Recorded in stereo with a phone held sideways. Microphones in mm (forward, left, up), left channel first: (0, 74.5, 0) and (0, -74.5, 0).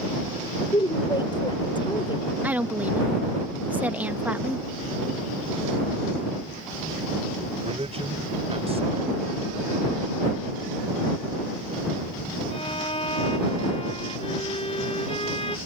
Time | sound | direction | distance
0.7 | a woman speaking | 35° left (ahead or behind) | ?
2.4 | a woman speaking | 10° right (ahead or behind) | ?
7.6 | a man speaking | 40° right (ahead or behind) | ?
12.5 | a violin | 45° left (ahead or behind) | ?